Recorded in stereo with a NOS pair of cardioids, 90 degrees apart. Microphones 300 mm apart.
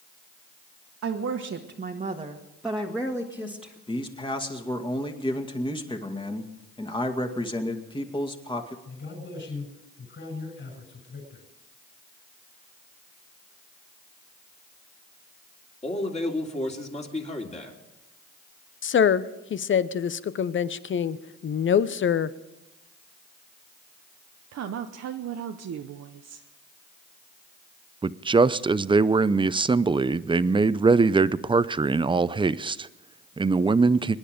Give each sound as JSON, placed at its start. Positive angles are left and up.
{"t": 1.0, "sound": "a woman speaking", "azimuth_deg": -60, "distance_m": 1.7}
{"t": 3.9, "sound": "a man speaking", "azimuth_deg": 15, "distance_m": 2.0}
{"t": 8.8, "sound": "a man speaking", "azimuth_deg": 40, "distance_m": 7.0}
{"t": 15.8, "sound": "a man speaking", "azimuth_deg": 20, "distance_m": 3.0}
{"t": 18.8, "sound": "a woman speaking", "azimuth_deg": 40, "distance_m": 0.8}
{"t": 24.5, "sound": "a woman speaking", "azimuth_deg": -60, "distance_m": 0.9}
{"t": 28.0, "sound": "a man speaking", "azimuth_deg": -15, "distance_m": 0.5}